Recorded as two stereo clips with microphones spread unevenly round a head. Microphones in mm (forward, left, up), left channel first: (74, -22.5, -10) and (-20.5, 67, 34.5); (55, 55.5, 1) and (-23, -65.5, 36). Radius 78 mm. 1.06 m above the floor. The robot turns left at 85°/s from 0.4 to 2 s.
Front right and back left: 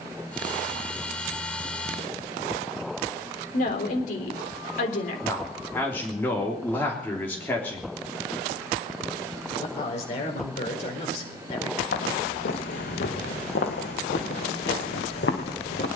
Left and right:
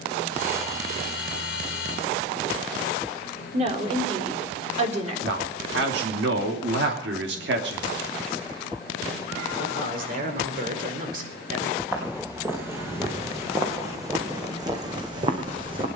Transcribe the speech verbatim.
No, indeed. A dinner. Now, as you know, laughter is catching. I'll pause there among birds or notes.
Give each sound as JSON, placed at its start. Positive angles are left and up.
{"t": 3.5, "sound": "a woman speaking", "azimuth_deg": -75, "distance_m": 4.0}
{"t": 5.2, "sound": "a man speaking", "azimuth_deg": -115, "distance_m": 3.0}
{"t": 9.6, "sound": "a man speaking", "azimuth_deg": -90, "distance_m": 4.5}
{"t": 11.9, "sound": "footsteps", "azimuth_deg": -50, "distance_m": 5.0}